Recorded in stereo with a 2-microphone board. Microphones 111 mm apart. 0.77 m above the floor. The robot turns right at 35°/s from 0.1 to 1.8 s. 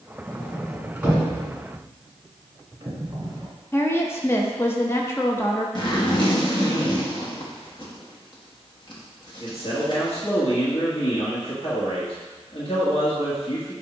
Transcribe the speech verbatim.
Harriet Smith was the natural daughter. It settled down slowly into the ravine on its rappel race, until it was but a few feet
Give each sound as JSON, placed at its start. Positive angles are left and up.
{"t": 0.3, "sound": "a sliding door", "side_deg": 15, "distance_m": 1.7}
{"t": 3.7, "sound": "a woman speaking", "side_deg": 20, "distance_m": 0.8}
{"t": 5.8, "sound": "a zipper", "side_deg": 40, "distance_m": 1.4}
{"t": 9.4, "sound": "a man speaking", "side_deg": 55, "distance_m": 1.6}